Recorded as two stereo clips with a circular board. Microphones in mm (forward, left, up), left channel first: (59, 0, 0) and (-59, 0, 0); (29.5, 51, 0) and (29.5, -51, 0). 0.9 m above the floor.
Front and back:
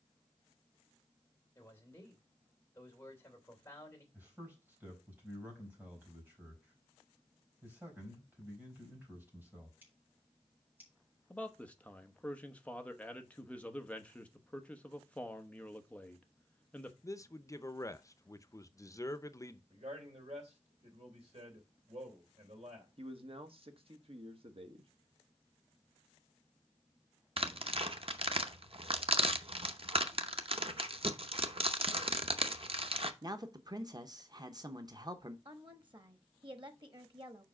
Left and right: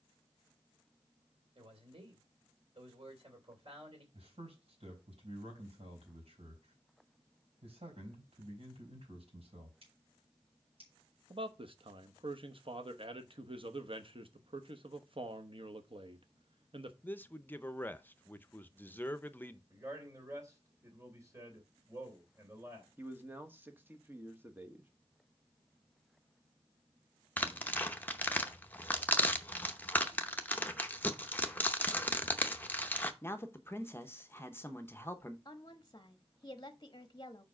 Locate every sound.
1.6 s a man speaking: 70° right, 2.5 m
4.1 s a man speaking: 105° right, 4 m
9.8 s scissors: 105° right, 3.5 m
11.3 s a man speaking: 75° right, 0.9 m
17.0 s a man speaking: 35° left, 0.6 m
19.7 s a man speaking: 150° right, 3 m
23.0 s a man speaking: 155° right, 1.1 m
27.4 s tearing paper: 160° left, 0.7 m
33.2 s a man speaking: 145° left, 0.7 m
35.5 s a woman speaking: 135° left, 0.9 m